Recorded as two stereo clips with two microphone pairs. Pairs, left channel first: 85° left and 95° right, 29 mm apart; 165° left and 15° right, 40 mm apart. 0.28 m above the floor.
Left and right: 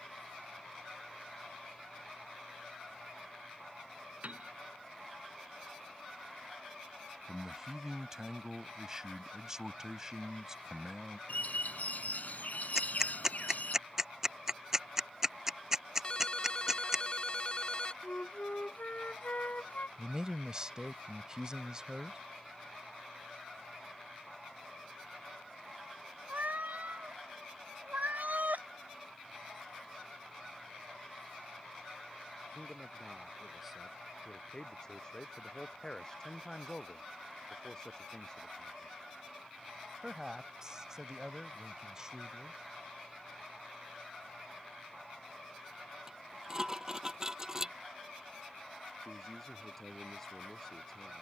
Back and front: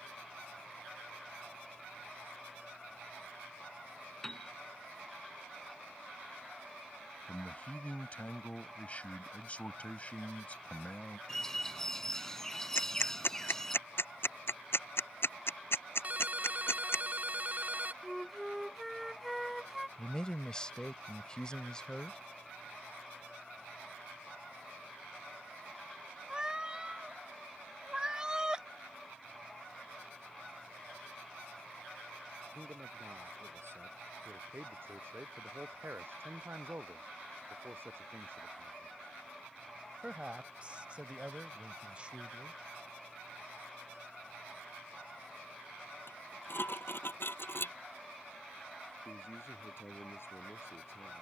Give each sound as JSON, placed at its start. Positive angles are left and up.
{"t": 4.2, "sound": "a piano", "azimuth_deg": -115}
{"t": 7.3, "sound": "a man speaking", "azimuth_deg": -160}
{"t": 11.3, "sound": "a bird", "azimuth_deg": 90}
{"t": 12.8, "sound": "ticking", "azimuth_deg": -170}
{"t": 16.0, "sound": "a ringtone", "azimuth_deg": 35}
{"t": 18.0, "sound": "a flute", "azimuth_deg": 75}
{"t": 20.0, "sound": "a man speaking", "azimuth_deg": -140}
{"t": 26.3, "sound": "a cat meowing", "azimuth_deg": -85}
{"t": 32.5, "sound": "a man speaking", "azimuth_deg": -15}
{"t": 34.2, "sound": "a man speaking", "azimuth_deg": 15}
{"t": 40.0, "sound": "a man speaking", "azimuth_deg": -45}
{"t": 46.1, "sound": "dishes clattering", "azimuth_deg": -165}
{"t": 49.0, "sound": "a man speaking", "azimuth_deg": 160}